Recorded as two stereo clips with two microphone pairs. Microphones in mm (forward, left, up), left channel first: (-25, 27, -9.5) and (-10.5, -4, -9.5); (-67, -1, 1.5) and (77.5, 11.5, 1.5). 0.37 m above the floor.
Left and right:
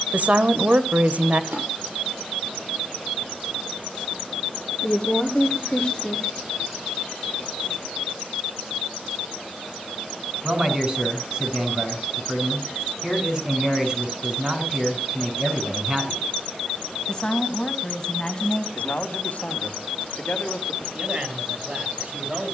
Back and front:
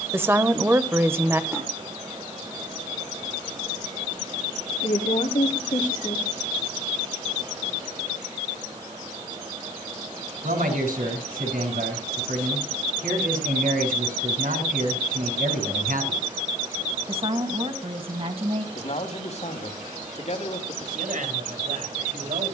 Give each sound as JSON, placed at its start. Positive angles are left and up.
{"t": 0.1, "sound": "a woman speaking", "azimuth_deg": -60, "distance_m": 1.1}
{"t": 1.5, "sound": "a splash", "azimuth_deg": -65, "distance_m": 7.0}
{"t": 4.8, "sound": "a woman speaking", "azimuth_deg": 175, "distance_m": 1.8}
{"t": 10.4, "sound": "a man speaking", "azimuth_deg": 0, "distance_m": 4.5}
{"t": 17.1, "sound": "a woman speaking", "azimuth_deg": 50, "distance_m": 2.0}
{"t": 18.8, "sound": "a man speaking", "azimuth_deg": 155, "distance_m": 2.5}
{"t": 20.9, "sound": "a man speaking", "azimuth_deg": -10, "distance_m": 3.5}